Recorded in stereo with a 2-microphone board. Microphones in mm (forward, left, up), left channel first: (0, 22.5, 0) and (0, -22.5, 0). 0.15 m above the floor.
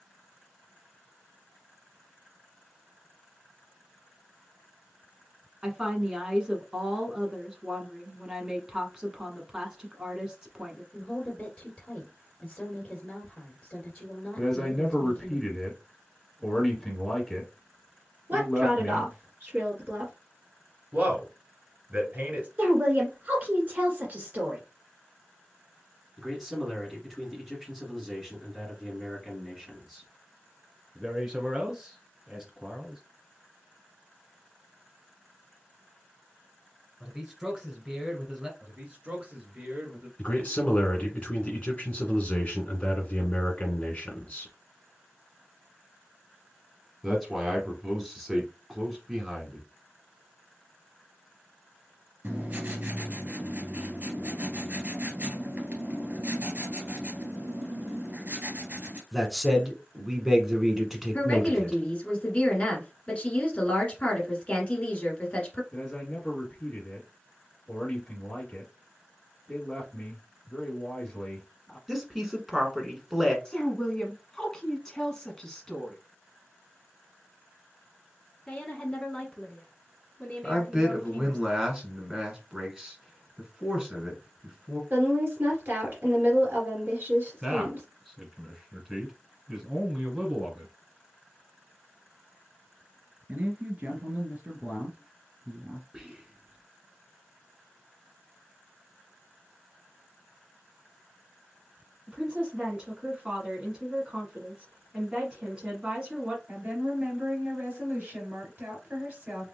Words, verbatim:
I find the eyes of all others wandering when I make talks upon the plastic artist's point of view. Hold a bit too tight, and so make his mouth hard, so that you will not... But as I never repeated it, or anything like it... What trotted off? Shrilled Bluff. Whoa, that paint is... There, William, how can you tell such a story? The great similarity between the Egyptian civilization and that of the American nations. Is there any somewhere else? Asked Quarles. What if he strokes his beard with his left? What if he strokes his beard with his... The great similarity between the Egyptian civilization and that of the American nations. That's why I propose to stay close behind it. That said, we beg the reader to take note of it. Her regular duties were severe enough, but she used a large part of her scanty leisure for such purposes. As I never repeated it, or anything like it, they left me, very wisely. This piece of property fled. Sir William, how can you tell such a story? Diana had never liked Lydia. When the American a bit of a windlass and the mast breaks the force of it before... Suddenly snuffed out in the middle of ambitious schemes. Said Commissioner Tate, is only a little of it. Any of you gentlemen, Mister Blount? Yeah. The princess then took her father into her confidence and begged him to advise her what... And then remembering a resolution marked out for herself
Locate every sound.
5.6 s a woman speaking: 15° right (ahead or behind), 1.2 m
10.9 s a woman speaking: 20° left (ahead or behind), 1.6 m
14.4 s a man speaking: 10° left (ahead or behind), 1.5 m
18.3 s a woman speaking: 50° right (ahead or behind), 2 m
20.9 s a man speaking: 40° right (ahead or behind), 2 m
22.6 s a woman speaking: 35° right (ahead or behind), 1.7 m
26.2 s a man speaking: centre (ahead or behind), 1.5 m
30.9 s a man speaking: 15° right (ahead or behind), 1.5 m
37.0 s a man speaking: 20° right (ahead or behind), 1.5 m
38.6 s a man speaking: 35° right (ahead or behind), 1.9 m
40.2 s a man speaking: 35° left (ahead or behind), 2.0 m
47.0 s a man speaking: 10° right (ahead or behind), 1.1 m
52.2 s writing: 40° right (ahead or behind), 2.5 m
59.1 s a man speaking: 10° right (ahead or behind), 1.1 m
61.1 s a woman speaking: 30° left (ahead or behind), 1.6 m
65.7 s a man speaking: 10° left (ahead or behind), 1.7 m
71.9 s a woman speaking: 5° right (ahead or behind), 1.4 m
73.5 s a woman speaking: 15° left (ahead or behind), 1.1 m
78.5 s a woman speaking: 20° left (ahead or behind), 1.0 m
80.4 s a man speaking: 15° right (ahead or behind), 1.8 m
84.9 s a woman speaking: 55° right (ahead or behind), 2 m
87.4 s a man speaking: 5° right (ahead or behind), 1.6 m
93.3 s a man speaking: 40° right (ahead or behind), 2.5 m
95.9 s whispering: 20° right (ahead or behind), 1.3 m
102.1 s a woman speaking: 20° right (ahead or behind), 1.6 m
106.5 s a woman speaking: 50° right (ahead or behind), 2.5 m